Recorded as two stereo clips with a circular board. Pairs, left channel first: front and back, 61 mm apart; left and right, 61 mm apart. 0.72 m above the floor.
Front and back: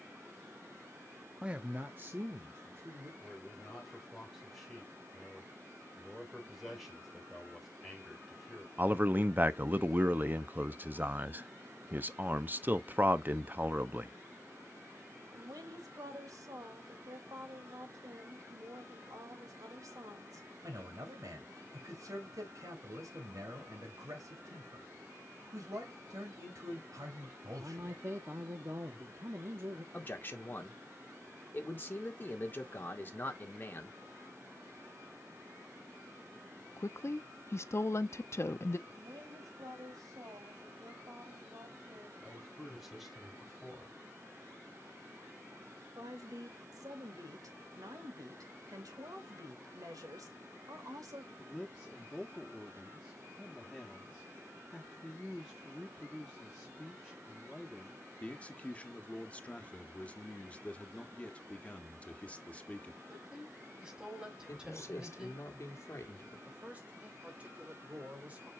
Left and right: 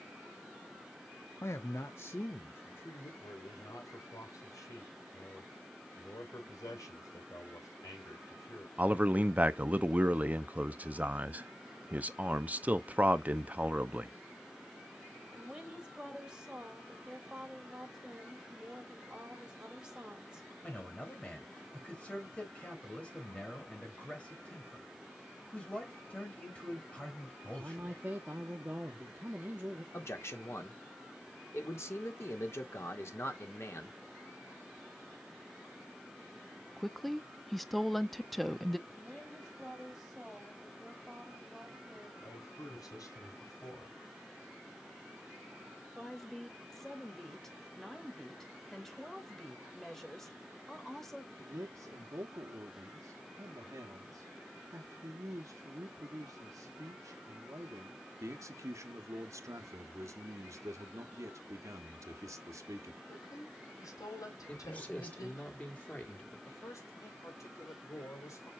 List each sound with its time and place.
1.4 s a man speaking: 110° left, 0.7 m; by 3.1 s 140° left, 2 m
3.2 s a man speaking: 90° left, 3.5 m
8.8 s a man speaking: 145° right, 0.6 m
15.3 s a woman speaking: 165° right, 3 m
20.6 s a man speaking: 160° left, 3 m
27.6 s a man speaking: 150° right, 1.1 m
29.9 s a man speaking: 50° left, 1.8 m
36.8 s a woman speaking: 5° left, 0.7 m
38.9 s a woman speaking: 175° right, 3.5 m
42.2 s a man speaking: 95° left, 5.5 m
46.0 s a woman speaking: 175° left, 2.5 m
51.4 s a man speaking: 90° right, 1.3 m
58.2 s a man speaking: 65° right, 1.2 m
63.0 s a woman speaking: 105° left, 5 m
64.5 s a man speaking: 30° left, 2 m
66.5 s a man speaking: 115° left, 2.5 m